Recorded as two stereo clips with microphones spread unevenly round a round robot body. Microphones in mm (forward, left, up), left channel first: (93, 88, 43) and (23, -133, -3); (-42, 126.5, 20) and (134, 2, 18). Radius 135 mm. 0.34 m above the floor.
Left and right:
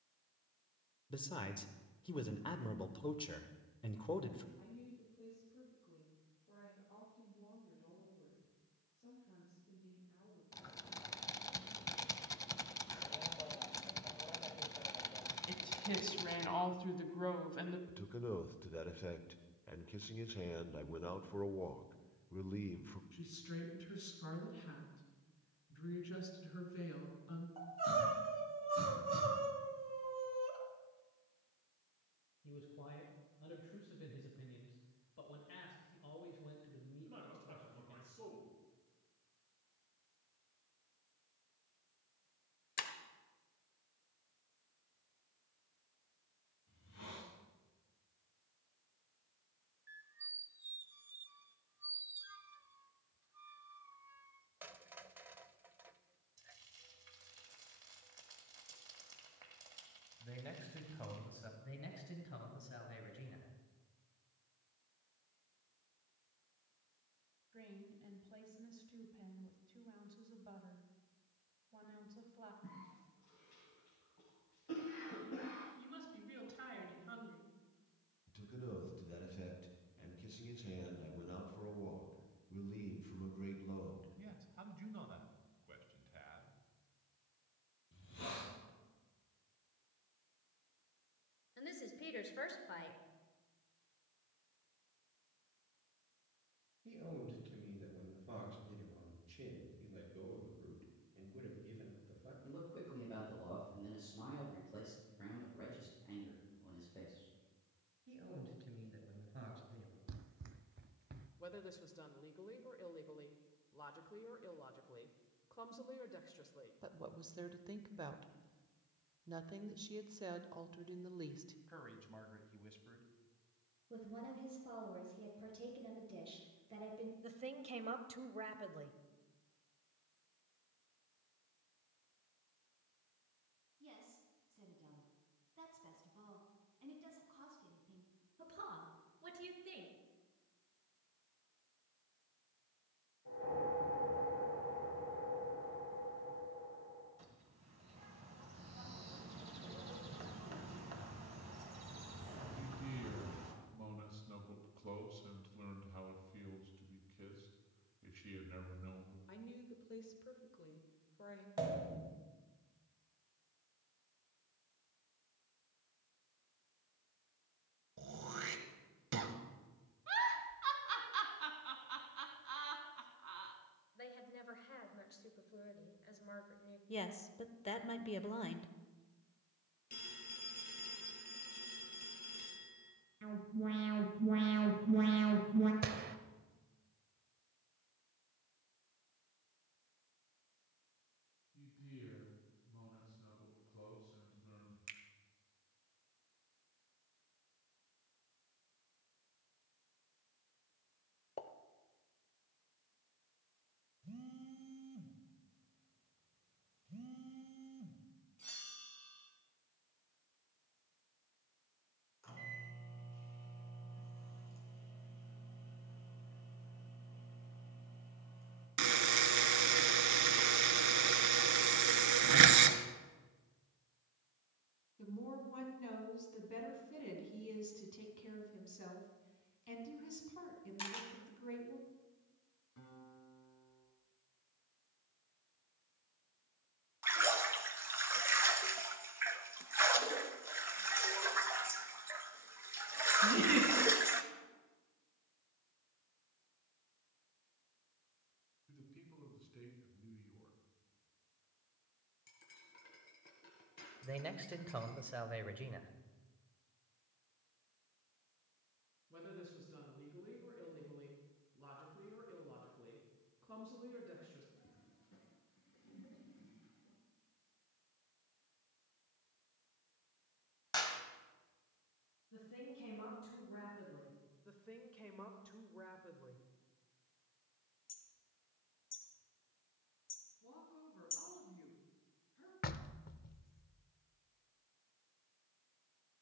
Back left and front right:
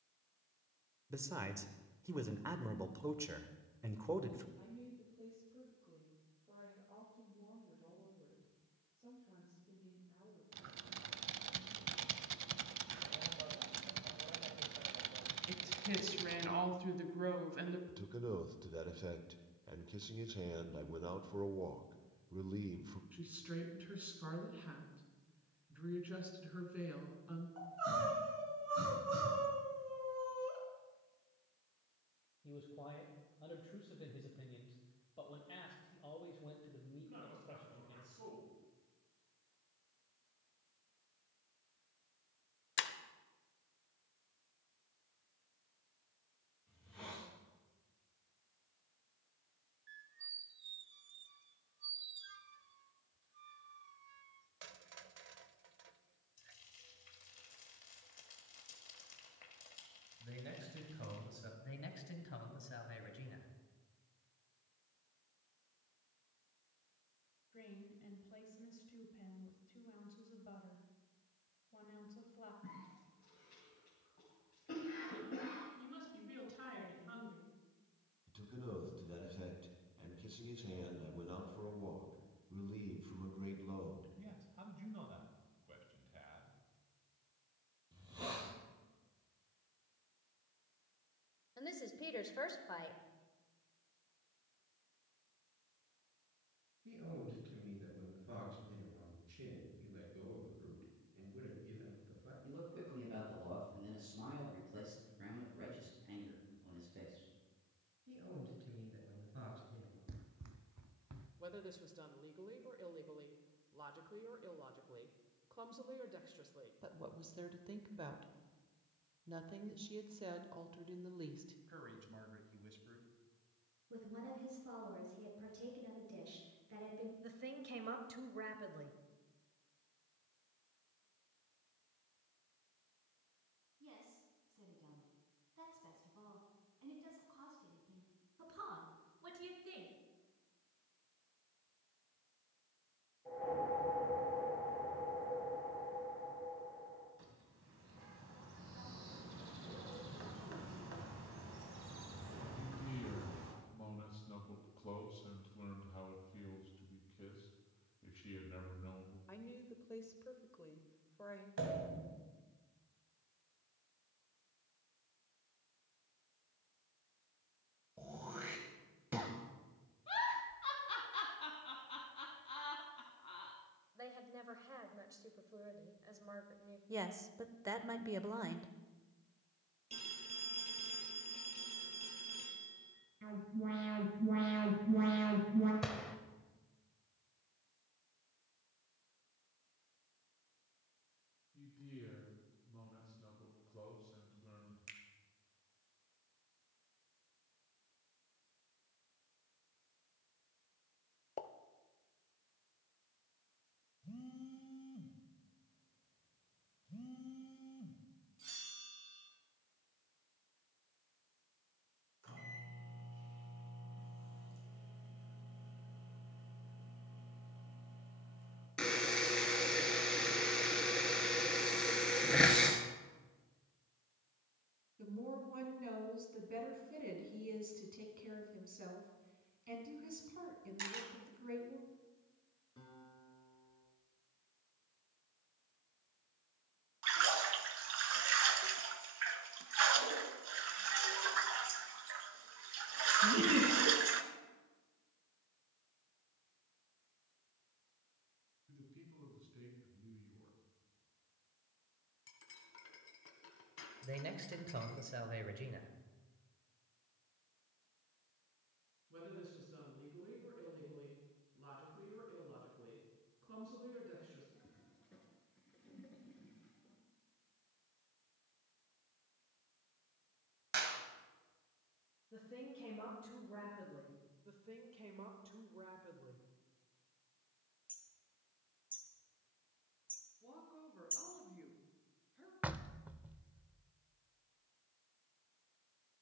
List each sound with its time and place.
1.1 s a man speaking: 10° left, 1.0 m
4.6 s a woman speaking: 25° left, 7.5 m
10.5 s typing on a keyboard: 5° right, 0.6 m
15.5 s a woman speaking: straight ahead, 1.9 m
17.9 s a man speaking: 25° right, 0.8 m
23.1 s a woman speaking: 45° left, 4 m
27.6 s crying: 45° right, 3.5 m
32.4 s a man speaking: 85° left, 1.8 m
37.0 s a man speaking: 40° right, 7.5 m
42.8 s breaking glass: 130° left, 0.7 m
46.7 s a hiss: 60° left, 8 m
49.9 s a squeak: 35° right, 0.6 m
56.4 s frying: 170° right, 1.8 m
60.2 s a man speaking: 15° right, 2.5 m
61.6 s a man speaking: 125° left, 2 m
67.5 s a woman speaking: 165° right, 2 m
72.6 s a cough: 105° left, 3.5 m
75.8 s a woman speaking: 70° right, 5.5 m
78.3 s a man speaking: 30° left, 4 m
84.2 s a man speaking: 90° right, 1.9 m
87.9 s a hiss: 35° left, 5 m
91.6 s a woman speaking: 85° left, 1.3 m
96.8 s a man speaking: 45° right, 7.5 m
102.4 s a man speaking: 5° right, 7 m
108.1 s a man speaking: 70° right, 6 m
110.1 s running footsteps: 85° right, 0.5 m; by 111.3 s 55° right, 1.6 m
111.4 s a woman speaking: 5° right, 1.2 m
116.8 s a woman speaking: 80° right, 1.0 m
121.7 s a man speaking: 20° right, 2 m
123.9 s a woman speaking: 40° right, 5.5 m
127.2 s a woman speaking: 65° right, 1.3 m
133.8 s a woman speaking: 50° right, 3 m
138.4 s a woman speaking: 55° right, 4 m
143.2 s a whoosh: 55° left, 7 m
147.2 s a bird: 55° right, 3 m
152.5 s a man speaking: 150° right, 1.6 m
159.3 s a woman speaking: 75° left, 1.7 m
161.6 s a pop: 40° right, 2.5 m
168.0 s throat clearing: 115° right, 1.2 m
170.1 s a giggle: 145° right, 1.4 m
173.9 s a woman speaking: 35° left, 1.9 m
176.9 s a woman speaking: 20° left, 0.9 m
179.9 s a phone ringing: 25° left, 4.5 m
183.2 s an alarm: 85° right, 4 m
185.8 s a gunshot: 125° right, 0.7 m
191.5 s a man speaking: 55° left, 5.5 m
194.9 s a finger snap: 80° right, 1.1 m
201.4 s a pop: 130° left, 0.6 m
204.0 s a phone buzzing: 150° right, 1.3 m
208.4 s a bell: 10° right, 2.5 m
212.2 s a microwave: 10° right, 4 m
218.8 s a buzzer: 130° right, 0.9 m
225.0 s a woman speaking: 10° left, 3.5 m
230.8 s a camera shutter: 5° left, 2.0 m
232.8 s a guitar: 75° left, 4.5 m
237.0 s a splash: 25° right, 0.9 m
243.2 s a giggle: 60° right, 3.5 m
248.7 s a man speaking: 20° right, 4.5 m
252.3 s cutlery clinking: 135° left, 1.8 m
254.0 s a man speaking: 40° right, 1.4 m
259.1 s a woman speaking: 30° right, 4.5 m
264.6 s a toilet flushing: 60° left, 4 m
270.7 s a clap: 5° right, 2.0 m
272.3 s a woman speaking: 65° left, 7.5 m
274.4 s a woman speaking: 30° right, 1.5 m
277.9 s hammering: 45° left, 1.5 m
280.4 s a woman speaking: 50° left, 4.5 m
282.6 s knocking: 40° left, 0.6 m